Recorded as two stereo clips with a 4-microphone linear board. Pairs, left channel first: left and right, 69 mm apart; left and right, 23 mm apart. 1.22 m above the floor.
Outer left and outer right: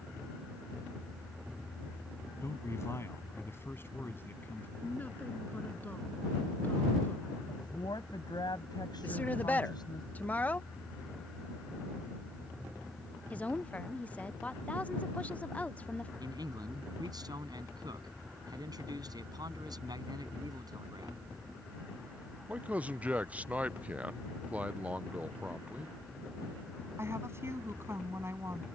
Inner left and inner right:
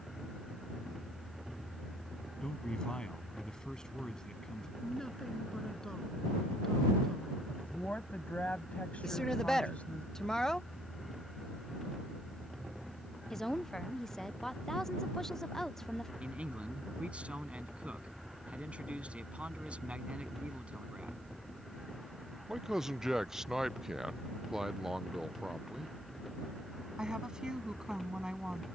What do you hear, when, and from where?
2.4 s a man speaking: 40° left (ahead or behind); by 4.7 s 30° left (ahead or behind)
4.8 s a woman speaking: 25° left (ahead or behind)
7.5 s a woman speaking: 85° left
9.0 s a woman speaking: 25° left (ahead or behind)
13.3 s a woman speaking: 20° left (ahead or behind)
16.2 s a man speaking: 70° right (ahead or behind)
22.5 s a man speaking: 20° right (ahead or behind)
27.0 s a woman speaking: 35° right (ahead or behind)